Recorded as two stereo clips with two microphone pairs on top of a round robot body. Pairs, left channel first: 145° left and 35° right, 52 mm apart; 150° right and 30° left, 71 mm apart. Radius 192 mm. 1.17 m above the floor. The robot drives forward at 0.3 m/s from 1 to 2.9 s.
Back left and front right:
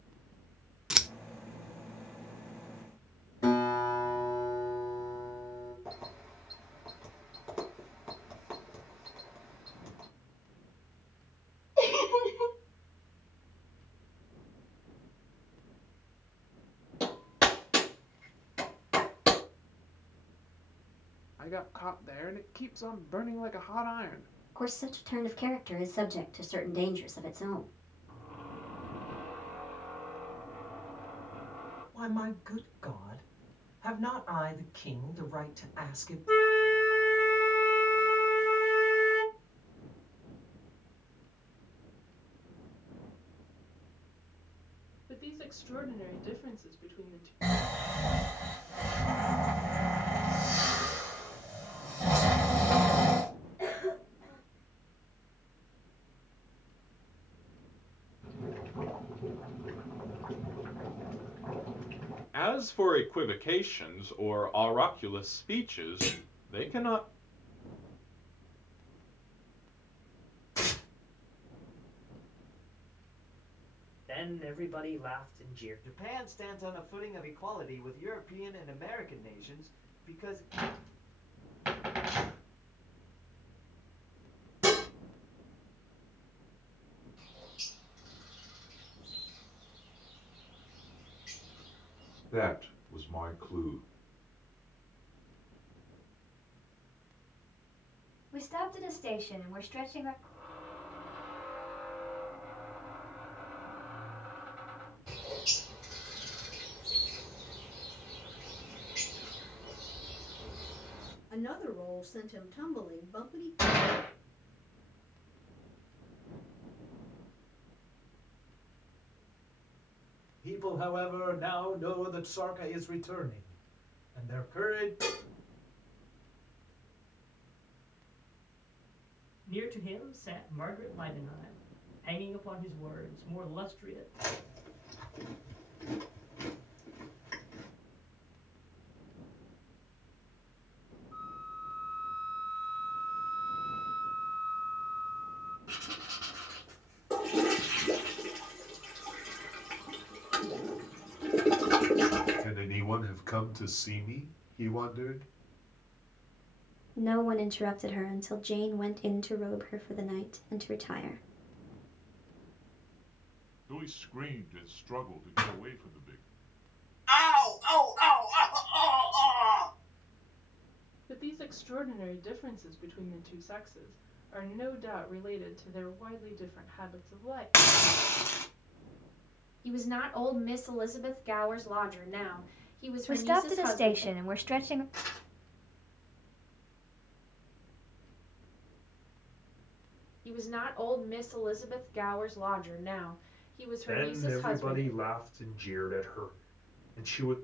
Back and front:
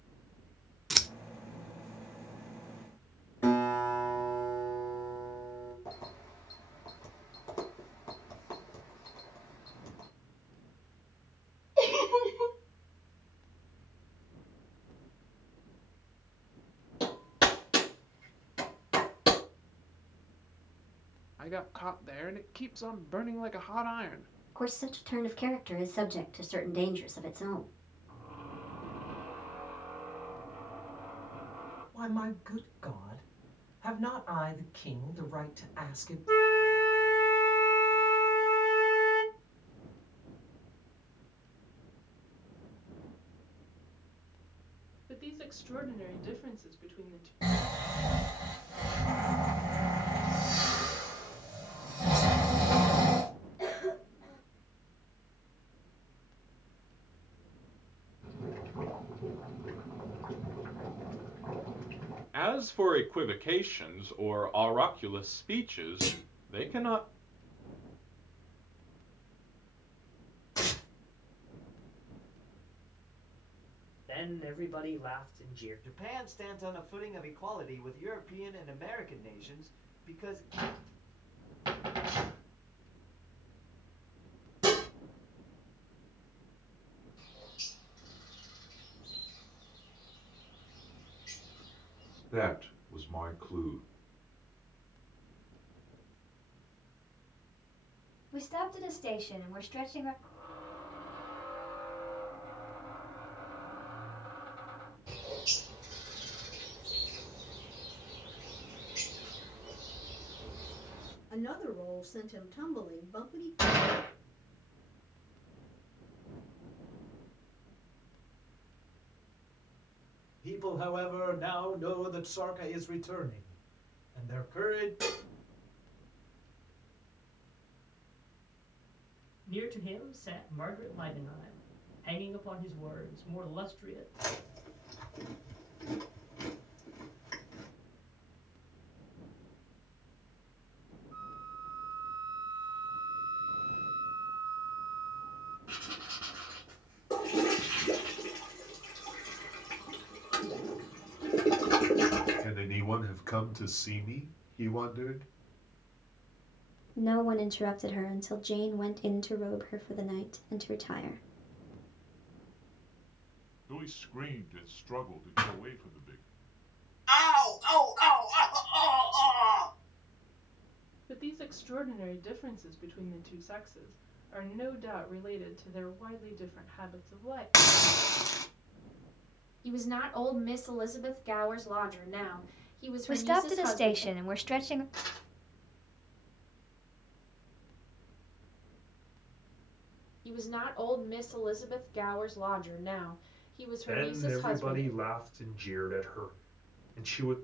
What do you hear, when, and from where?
0.9 s scissors: 75° right, 0.5 m; by 1.1 s 80° right, 0.5 m
3.4 s a guitar: 150° left, 0.7 m
5.8 s keys jangling: 115° right, 1.2 m
11.8 s a giggle: 110° left, 1.1 m
17.0 s hammering: 165° right, 0.8 m
21.4 s a woman speaking: 135° left, 0.5 m
24.6 s a woman speaking: 145° left, 1.0 m
28.1 s a squeak: 120° left, 1.7 m
31.9 s a woman speaking: 150° left, 1.3 m
36.3 s a flute: 155° right, 1.5 m
45.1 s a woman speaking: 125° left, 1.3 m
47.4 s snoring: straight behind, 0.8 m
53.6 s a cough: 175° right, 1.0 m
58.2 s boiling: 140° left, 1.7 m
62.3 s a man speaking: 95° left, 0.6 m
66.0 s a clunk: 155° right, 0.7 m
70.5 s tearing paper: 175° left, 0.9 m
74.1 s a man speaking: 145° right, 0.9 m
75.8 s a man speaking: 125° left, 1.5 m
80.5 s a cupboard door: 40° left, 0.7 m
84.6 s dishes clattering: 15° left, 0.6 m
87.2 s a bird: 120° right, 0.8 m
92.3 s a man speaking: 140° left, 1.2 m
98.3 s a woman speaking: 160° right, 1.5 m
100.2 s a squeak: 140° right, 1.4 m
105.1 s a bird: 60° left, 0.9 m
111.3 s a woman speaking: 170° left, 1.1 m
113.6 s a gunshot: 170° left, 1.5 m
120.4 s a man speaking: straight behind, 1.6 m
125.0 s dishes clattering: 120° left, 1.0 m
129.5 s a man speaking: 175° right, 1.8 m
134.1 s chewing: straight behind, 1.7 m
141.1 s a flute: 170° right, 1.9 m
145.7 s writing: 15° right, 0.6 m
147.1 s a toilet flushing: 120° right, 0.7 m
152.4 s a man speaking: 165° left, 0.8 m
157.0 s a woman speaking: 140° right, 0.6 m
163.7 s a man speaking: 85° right, 0.7 m
165.4 s a thud: 125° left, 1.1 m
167.1 s a shout: 165° right, 1.7 m
171.1 s a woman speaking: 155° left, 1.1 m
177.5 s a hiss: 170° right, 0.6 m
179.6 s a woman speaking: 175° left, 1.5 m
183.1 s a woman speaking: 60° right, 0.6 m
184.9 s crumpling: straight behind, 0.8 m
190.2 s a woman speaking: 160° right, 0.5 m
193.9 s a man speaking: 125° left, 1.2 m